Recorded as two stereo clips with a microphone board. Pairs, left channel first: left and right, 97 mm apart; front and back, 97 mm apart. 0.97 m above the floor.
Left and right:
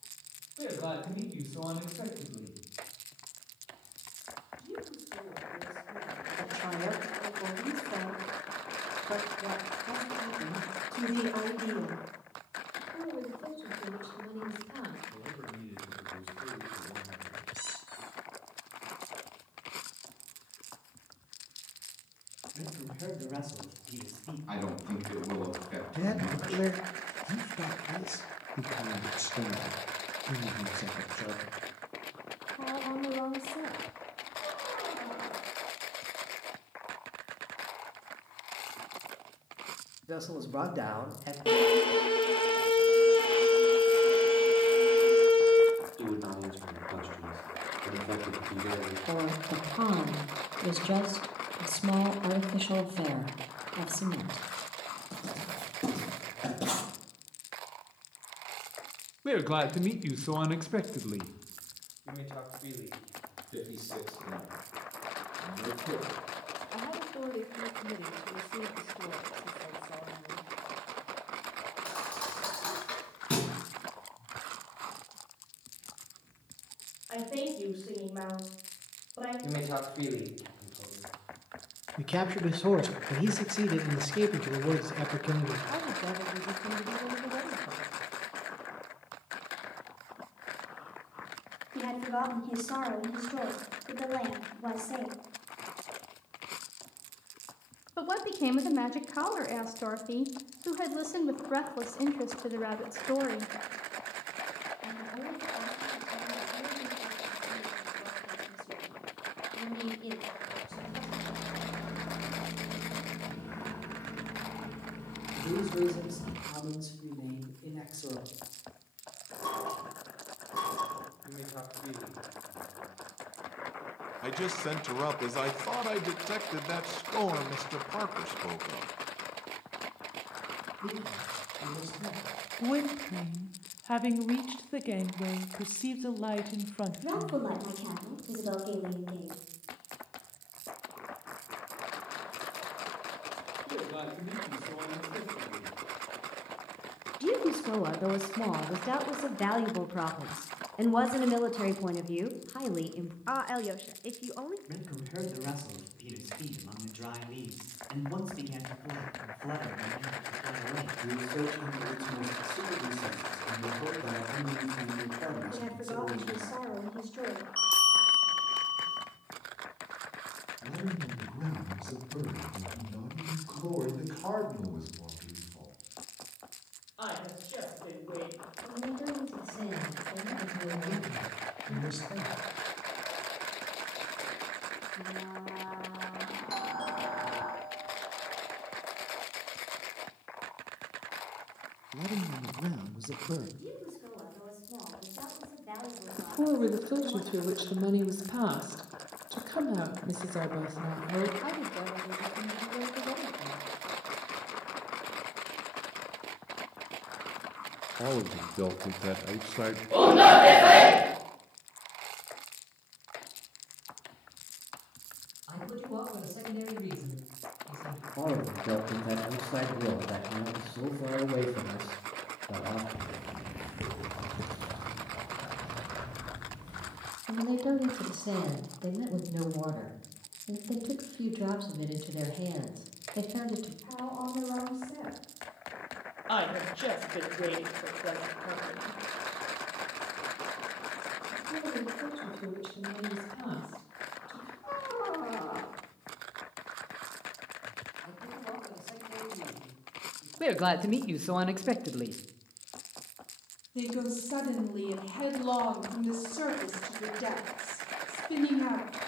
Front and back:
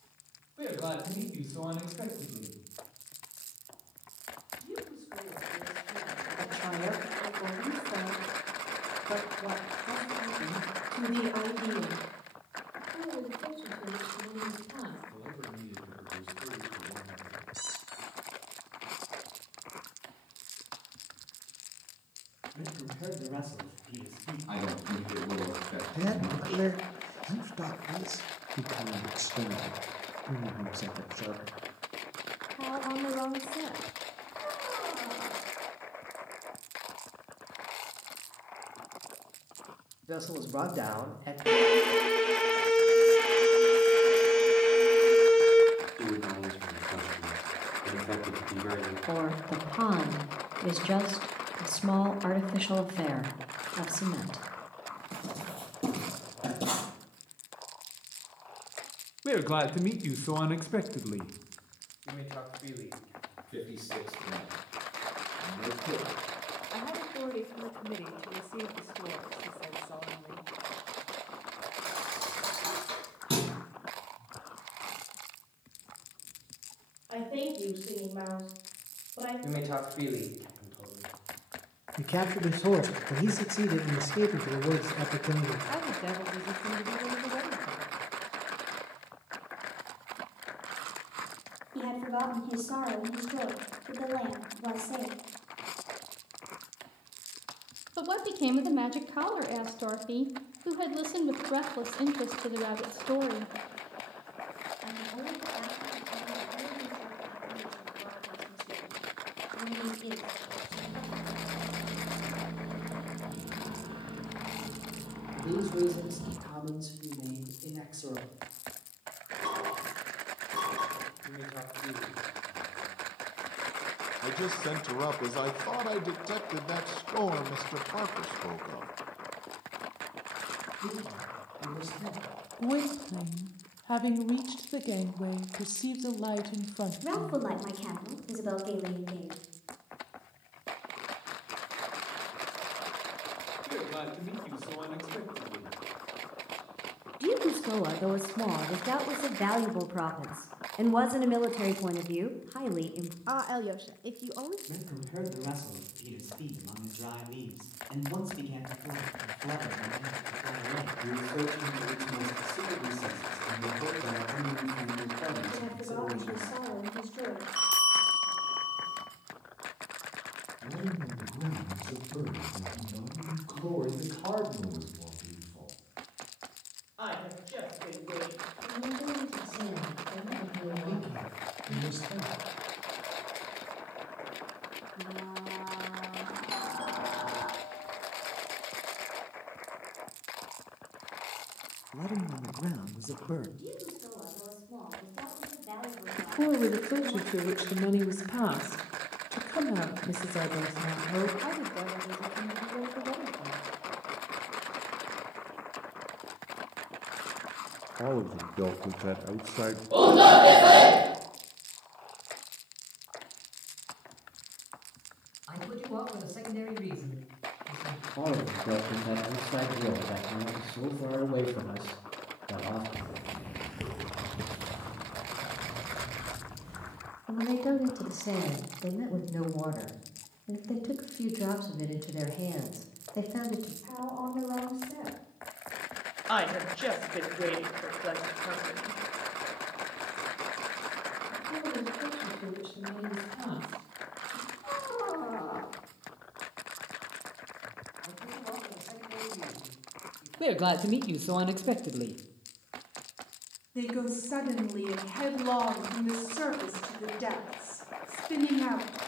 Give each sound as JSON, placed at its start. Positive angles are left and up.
{"t": 0.6, "sound": "a man speaking", "azimuth_deg": 130, "distance_m": 6.0}
{"t": 4.6, "sound": "a woman speaking", "azimuth_deg": -130, "distance_m": 3.5}
{"t": 6.4, "sound": "a woman speaking", "azimuth_deg": -145, "distance_m": 2.5}
{"t": 12.8, "sound": "a woman speaking", "azimuth_deg": -155, "distance_m": 3.0}
{"t": 15.1, "sound": "a man speaking", "azimuth_deg": -160, "distance_m": 4.0}
{"t": 17.5, "sound": "a squeak", "azimuth_deg": -135, "distance_m": 6.0}
{"t": 22.5, "sound": "a man speaking", "azimuth_deg": -175, "distance_m": 6.5}
{"t": 24.5, "sound": "a man speaking", "azimuth_deg": -175, "distance_m": 7.5}
{"t": 25.9, "sound": "a man speaking", "azimuth_deg": 140, "distance_m": 0.9}
{"t": 32.5, "sound": "a woman speaking", "azimuth_deg": 70, "distance_m": 1.1}
{"t": 34.4, "sound": "a squeak", "azimuth_deg": 90, "distance_m": 1.3}
{"t": 40.1, "sound": "a man speaking", "azimuth_deg": -140, "distance_m": 1.3}
{"t": 41.5, "sound": "a violin", "azimuth_deg": 80, "distance_m": 1.0}
{"t": 46.0, "sound": "a man speaking", "azimuth_deg": -80, "distance_m": 2.5}
{"t": 49.1, "sound": "a woman speaking", "azimuth_deg": -105, "distance_m": 1.2}
{"t": 55.1, "sound": "writing", "azimuth_deg": -170, "distance_m": 7.0}
{"t": 59.2, "sound": "a man speaking", "azimuth_deg": -30, "distance_m": 0.7}
{"t": 62.0, "sound": "a man speaking", "azimuth_deg": 65, "distance_m": 2.5}
{"t": 63.5, "sound": "a man speaking", "azimuth_deg": -140, "distance_m": 6.0}
{"t": 66.7, "sound": "a woman speaking", "azimuth_deg": 60, "distance_m": 1.3}
{"t": 71.8, "sound": "a thud", "azimuth_deg": 165, "distance_m": 3.0}
{"t": 77.1, "sound": "a woman speaking", "azimuth_deg": -175, "distance_m": 3.5}
{"t": 79.4, "sound": "a man speaking", "azimuth_deg": 130, "distance_m": 1.9}
{"t": 82.0, "sound": "a man speaking", "azimuth_deg": -15, "distance_m": 0.9}
{"t": 85.7, "sound": "a woman speaking", "azimuth_deg": -90, "distance_m": 0.9}
{"t": 91.8, "sound": "a woman speaking", "azimuth_deg": 175, "distance_m": 2.0}
{"t": 98.0, "sound": "a woman speaking", "azimuth_deg": 155, "distance_m": 1.0}
{"t": 104.8, "sound": "a woman speaking", "azimuth_deg": 45, "distance_m": 1.9}
{"t": 110.7, "sound": "a microwave", "azimuth_deg": 150, "distance_m": 0.9}
{"t": 115.3, "sound": "a man speaking", "azimuth_deg": 135, "distance_m": 2.5}
{"t": 119.4, "sound": "knocking", "azimuth_deg": 145, "distance_m": 4.0}
{"t": 121.2, "sound": "a man speaking", "azimuth_deg": 45, "distance_m": 1.5}
{"t": 124.2, "sound": "a man speaking", "azimuth_deg": 5, "distance_m": 0.7}
{"t": 130.8, "sound": "a man speaking", "azimuth_deg": -165, "distance_m": 7.5}
{"t": 132.6, "sound": "a woman speaking", "azimuth_deg": 20, "distance_m": 0.7}
{"t": 137.0, "sound": "a woman speaking", "azimuth_deg": -95, "distance_m": 2.5}
{"t": 143.7, "sound": "a man speaking", "azimuth_deg": -90, "distance_m": 2.5}
{"t": 147.2, "sound": "a woman speaking", "azimuth_deg": 150, "distance_m": 0.8}
{"t": 153.3, "sound": "a woman speaking", "azimuth_deg": 160, "distance_m": 0.5}
{"t": 154.7, "sound": "a man speaking", "azimuth_deg": 165, "distance_m": 2.5}
{"t": 161.0, "sound": "a man speaking", "azimuth_deg": -125, "distance_m": 2.5}
{"t": 165.5, "sound": "a woman speaking", "azimuth_deg": 10, "distance_m": 3.0}
{"t": 167.6, "sound": "a bell", "azimuth_deg": -115, "distance_m": 5.0}
{"t": 170.6, "sound": "a man speaking", "azimuth_deg": -175, "distance_m": 5.0}
{"t": 177.0, "sound": "a woman speaking", "azimuth_deg": 125, "distance_m": 3.0}
{"t": 178.6, "sound": "a woman speaking", "azimuth_deg": 155, "distance_m": 4.0}
{"t": 180.8, "sound": "a man speaking", "azimuth_deg": 175, "distance_m": 4.0}
{"t": 185.0, "sound": "frying", "azimuth_deg": -145, "distance_m": 5.0}
{"t": 186.5, "sound": "a doorbell", "azimuth_deg": -175, "distance_m": 6.5}
{"t": 191.9, "sound": "a man speaking", "azimuth_deg": -60, "distance_m": 0.7}
{"t": 193.6, "sound": "a woman speaking", "azimuth_deg": -150, "distance_m": 3.0}
{"t": 196.2, "sound": "a woman speaking", "azimuth_deg": -60, "distance_m": 1.3}
{"t": 201.4, "sound": "a woman speaking", "azimuth_deg": 130, "distance_m": 1.2}
{"t": 208.0, "sound": "a man speaking", "azimuth_deg": -165, "distance_m": 0.6}
{"t": 209.9, "sound": "a shout", "azimuth_deg": -160, "distance_m": 0.8}
{"t": 215.5, "sound": "a man speaking", "azimuth_deg": -110, "distance_m": 5.0}
{"t": 218.2, "sound": "a man speaking", "azimuth_deg": 40, "distance_m": 1.6}
{"t": 222.9, "sound": "footsteps", "azimuth_deg": 20, "distance_m": 1.1}
{"t": 227.3, "sound": "a woman speaking", "azimuth_deg": -55, "distance_m": 1.6}
{"t": 233.8, "sound": "a woman speaking", "azimuth_deg": 135, "distance_m": 4.5}
{"t": 236.3, "sound": "a woman speaking", "azimuth_deg": 80, "distance_m": 1.4}
{"t": 241.3, "sound": "a woman speaking", "azimuth_deg": 110, "distance_m": 5.5}
{"t": 244.6, "sound": "a squeak", "azimuth_deg": 40, "distance_m": 0.8}
{"t": 248.0, "sound": "a man speaking", "azimuth_deg": 55, "distance_m": 2.5}
{"t": 250.4, "sound": "a man speaking", "azimuth_deg": -170, "distance_m": 0.7}
{"t": 253.8, "sound": "a woman speaking", "azimuth_deg": 70, "distance_m": 1.9}